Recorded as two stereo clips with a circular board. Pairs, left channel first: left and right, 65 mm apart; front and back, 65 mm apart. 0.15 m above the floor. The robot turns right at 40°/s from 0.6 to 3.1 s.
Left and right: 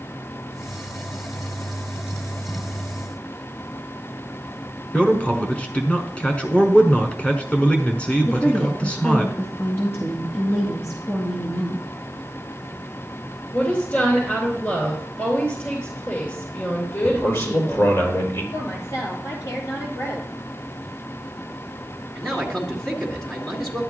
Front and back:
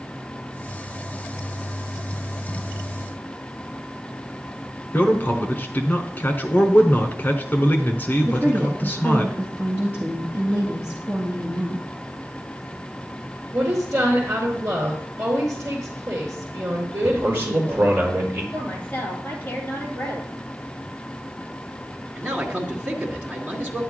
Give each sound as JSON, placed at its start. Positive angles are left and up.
{"t": 4.9, "sound": "a man speaking", "azimuth_deg": 35, "distance_m": 1.2}
{"t": 8.2, "sound": "a woman speaking", "azimuth_deg": 130, "distance_m": 1.7}
{"t": 13.5, "sound": "a woman speaking", "azimuth_deg": 135, "distance_m": 2.5}
{"t": 17.0, "sound": "a man speaking", "azimuth_deg": 125, "distance_m": 3.5}
{"t": 18.5, "sound": "a woman speaking", "azimuth_deg": 60, "distance_m": 3.5}
{"t": 22.1, "sound": "a man speaking", "azimuth_deg": 155, "distance_m": 1.8}